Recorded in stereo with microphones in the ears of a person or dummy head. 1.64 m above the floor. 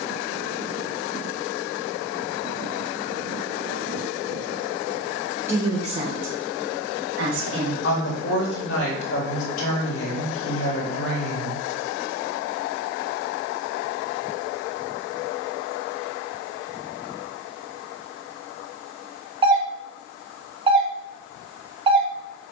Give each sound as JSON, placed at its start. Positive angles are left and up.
{"t": 5.5, "sound": "a woman speaking", "side_deg": -20, "distance_m": 1.1}
{"t": 7.8, "sound": "a woman speaking", "side_deg": 65, "distance_m": 2.0}
{"t": 19.4, "sound": "a doorbell", "side_deg": -35, "distance_m": 1.4}